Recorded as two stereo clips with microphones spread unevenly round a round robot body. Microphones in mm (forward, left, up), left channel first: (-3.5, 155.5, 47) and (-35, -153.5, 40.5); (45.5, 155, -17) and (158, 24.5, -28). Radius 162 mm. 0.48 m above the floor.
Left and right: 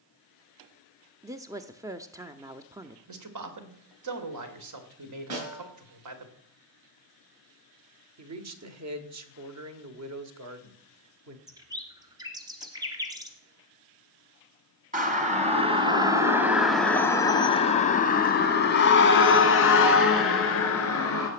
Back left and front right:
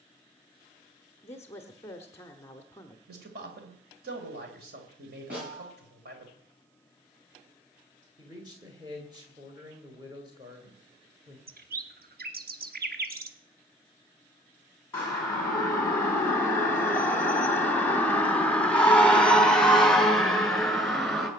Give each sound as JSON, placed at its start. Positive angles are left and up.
{"t": 1.2, "sound": "a woman speaking", "azimuth_deg": -160, "distance_m": 0.7}
{"t": 3.1, "sound": "a man speaking", "azimuth_deg": -85, "distance_m": 2.5}
{"t": 5.3, "sound": "a snare drum", "azimuth_deg": -135, "distance_m": 8.0}
{"t": 8.2, "sound": "a man speaking", "azimuth_deg": -120, "distance_m": 1.9}
{"t": 11.5, "sound": "a bird", "azimuth_deg": -15, "distance_m": 1.7}
{"t": 14.9, "sound": "a siren", "azimuth_deg": -150, "distance_m": 2.5}